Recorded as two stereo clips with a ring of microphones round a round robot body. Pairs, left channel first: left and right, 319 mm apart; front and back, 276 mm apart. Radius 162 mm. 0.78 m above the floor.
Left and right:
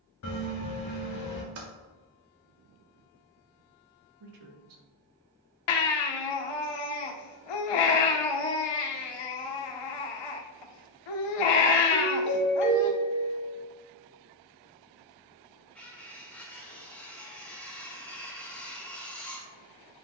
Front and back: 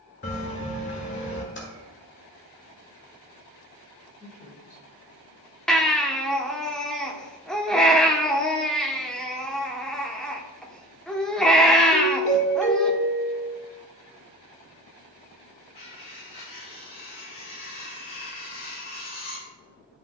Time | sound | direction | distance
0.2 | a bell | 55° left | 3 m
1.6 | typing on a keyboard | 50° right | 2 m
4.2 | a woman speaking | 70° right | 1.8 m
5.7 | a baby crying | 90° left | 1.0 m
11.9 | a doorbell | 40° left | 1.7 m
15.8 | cutlery clinking | 5° left | 3 m